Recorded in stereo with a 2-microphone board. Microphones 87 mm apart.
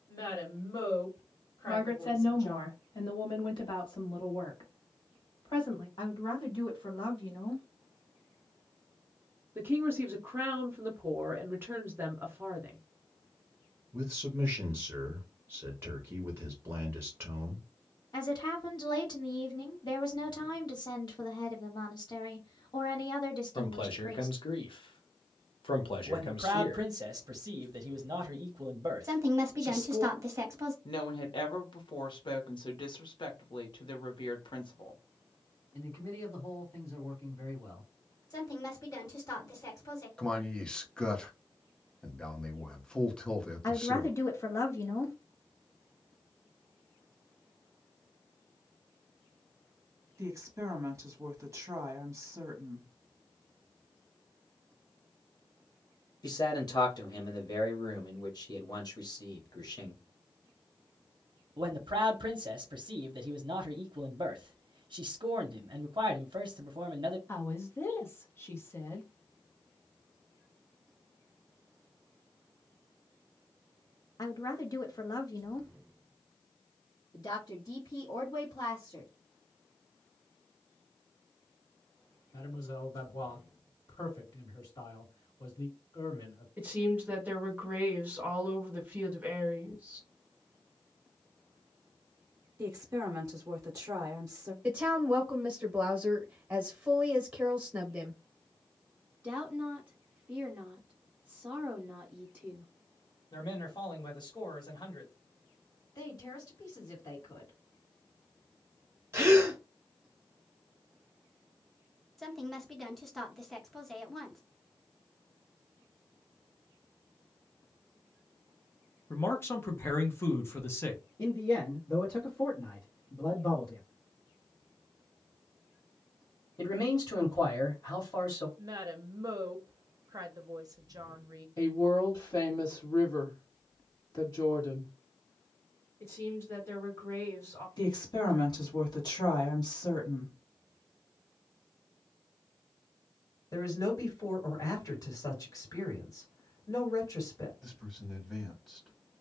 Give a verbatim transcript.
Madame Mo, Margaret said no more, and the woman went about some little work. Presently, I would rather do it for love, you know. The king receives a crown from the poor and returns them a farthing. With submission, sir, said Turkey with his blandest tone. As it happened late in the evening, there was no time to send for the head of the monastery, or any other distinguished From pleasure priest. comes grief. From pleasure when comes fear. When the proud princess perceived that he was not her equal in birth, something must be done to stop this expose. No one had ever before spoken so disrespectfully to their revered principal. In the committee of the whole, things are working very well. Something must be done to stop this expose. Come on, ye scut. And down they went, full tilt at the I would rather do it for love, you know. The experiment is worth a try, I'm certain. She sat and talked to him in the very room in which she had once received Grushin. When the proud princess perceived that he was not her equal in birth, she scorned him and required him first to perform another... How is this? She said. I would rather do it for love, you know. Doctor D P Ordway plastered. Mademoiselle Valois, perfect in her style, was the ermine of... It seemed that there were graves all over the field of Ares. The experiment is worth a try, I'm certain. The town welcomed Mister Blauser as fully as Carol snubbed him. Doubt not, fear not, sorrow not, ye two. Their men are falling by the scores and hundreds. They'd tear us to pieces if they could. Something must be done to stop this expose at once. Remarks on preparing food for the sick. In Vienne, though it took a fortnight, blood bubbled him. It remains to inquire how far so... Madame Mo, cried the voice of John Reed. A world-famous river, the Jordan. It seems that there were graves... The experiment is worth a try, I'm certain. There is no before or after to such experience, no retrospect. This person advanced.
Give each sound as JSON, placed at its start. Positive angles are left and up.
{"t": 0.1, "sound": "a woman speaking", "side_deg": 45, "distance_m": 1.4}
{"t": 1.7, "sound": "a woman speaking", "side_deg": 70, "distance_m": 1.2}
{"t": 6.0, "sound": "a woman speaking", "side_deg": 85, "distance_m": 1.2}
{"t": 9.6, "sound": "a woman speaking", "side_deg": -25, "distance_m": 0.6}
{"t": 13.9, "sound": "a man speaking", "side_deg": -30, "distance_m": 0.7}
{"t": 18.1, "sound": "a woman speaking", "side_deg": 55, "distance_m": 1.0}
{"t": 23.6, "sound": "a man speaking", "side_deg": 85, "distance_m": 0.7}
{"t": 26.1, "sound": "a man speaking", "side_deg": -45, "distance_m": 0.7}
{"t": 29.0, "sound": "a woman speaking", "side_deg": -35, "distance_m": 0.9}
{"t": 30.9, "sound": "a woman speaking", "side_deg": 65, "distance_m": 0.8}
{"t": 35.7, "sound": "a man speaking", "side_deg": 30, "distance_m": 1.4}
{"t": 38.3, "sound": "a woman speaking", "side_deg": 40, "distance_m": 1.5}
{"t": 40.2, "sound": "a man speaking", "side_deg": 10, "distance_m": 0.7}
{"t": 43.6, "sound": "a woman speaking", "side_deg": 35, "distance_m": 0.8}
{"t": 50.2, "sound": "a woman speaking", "side_deg": -35, "distance_m": 0.9}
{"t": 56.2, "sound": "a man speaking", "side_deg": 50, "distance_m": 1.0}
{"t": 61.6, "sound": "a man speaking", "side_deg": -65, "distance_m": 0.6}
{"t": 67.3, "sound": "a woman speaking", "side_deg": 30, "distance_m": 0.8}
{"t": 74.2, "sound": "a woman speaking", "side_deg": 45, "distance_m": 0.7}
{"t": 77.1, "sound": "a woman speaking", "side_deg": 45, "distance_m": 1.0}
{"t": 82.3, "sound": "a man speaking", "side_deg": 50, "distance_m": 1.4}
{"t": 86.6, "sound": "a woman speaking", "side_deg": -20, "distance_m": 1.2}
{"t": 92.6, "sound": "a woman speaking", "side_deg": -35, "distance_m": 0.5}
{"t": 94.6, "sound": "a woman speaking", "side_deg": -25, "distance_m": 0.7}
{"t": 99.2, "sound": "a woman speaking", "side_deg": -20, "distance_m": 0.5}
{"t": 103.3, "sound": "a man speaking", "side_deg": 60, "distance_m": 1.2}
{"t": 106.0, "sound": "a woman speaking", "side_deg": 50, "distance_m": 1.4}
{"t": 109.1, "sound": "a gasp", "side_deg": -30, "distance_m": 0.8}
{"t": 112.2, "sound": "a woman speaking", "side_deg": 0, "distance_m": 0.8}
{"t": 119.1, "sound": "a man speaking", "side_deg": 30, "distance_m": 0.6}
{"t": 121.2, "sound": "a man speaking", "side_deg": 40, "distance_m": 0.9}
{"t": 126.6, "sound": "a man speaking", "side_deg": 50, "distance_m": 1.3}
{"t": 128.6, "sound": "a woman speaking", "side_deg": -45, "distance_m": 0.6}
{"t": 131.6, "sound": "a woman speaking", "side_deg": 50, "distance_m": 1.4}
{"t": 136.0, "sound": "a woman speaking", "side_deg": 35, "distance_m": 1.4}
{"t": 137.8, "sound": "a woman speaking", "side_deg": 55, "distance_m": 1.3}
{"t": 143.5, "sound": "a man speaking", "side_deg": 45, "distance_m": 1.4}
{"t": 147.6, "sound": "a man speaking", "side_deg": 0, "distance_m": 1.1}